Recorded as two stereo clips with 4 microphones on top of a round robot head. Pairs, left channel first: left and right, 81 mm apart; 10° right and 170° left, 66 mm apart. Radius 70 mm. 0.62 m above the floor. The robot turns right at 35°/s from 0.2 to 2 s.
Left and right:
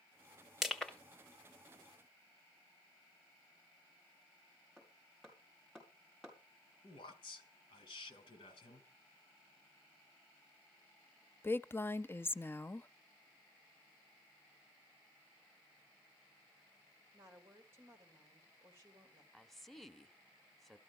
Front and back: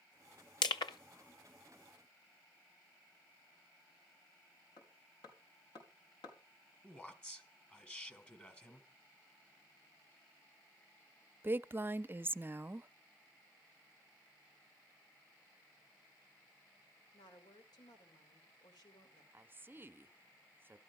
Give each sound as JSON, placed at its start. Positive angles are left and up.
{"t": 0.6, "sound": "crushing", "azimuth_deg": -5, "distance_m": 1.0}
{"t": 4.8, "sound": "hammering", "azimuth_deg": 5, "distance_m": 5.0}
{"t": 6.8, "sound": "a man speaking", "azimuth_deg": 55, "distance_m": 3.5}
{"t": 11.4, "sound": "a woman speaking", "azimuth_deg": 135, "distance_m": 0.6}
{"t": 17.1, "sound": "a woman speaking", "azimuth_deg": -25, "distance_m": 3.0}
{"t": 19.3, "sound": "a woman speaking", "azimuth_deg": 175, "distance_m": 1.2}